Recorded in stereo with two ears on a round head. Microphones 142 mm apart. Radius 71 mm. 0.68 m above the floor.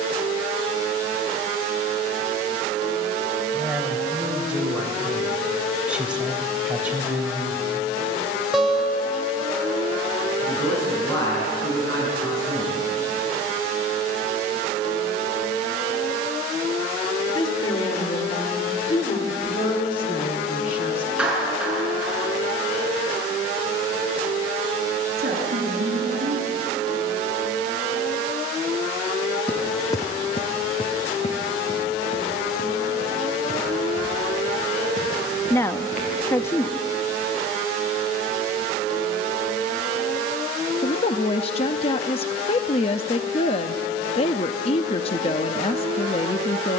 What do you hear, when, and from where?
3.5 s a woman speaking: 10° right (ahead or behind), 3 m
8.5 s a guitar: centre (ahead or behind), 3 m
10.4 s a man speaking: 20° left (ahead or behind), 6 m
17.3 s a woman speaking: 35° left (ahead or behind), 3 m
19.3 s a woman speaking: 50° left (ahead or behind), 2 m
21.2 s a clap: 5° right (ahead or behind), 6.5 m
25.2 s a woman speaking: 45° right (ahead or behind), 6 m
29.5 s footsteps: 10° left (ahead or behind), 1.2 m; by 36.5 s 50° left (ahead or behind), 9 m
35.5 s a woman speaking: 15° left (ahead or behind), 0.5 m
40.8 s a woman speaking: 35° left (ahead or behind), 0.6 m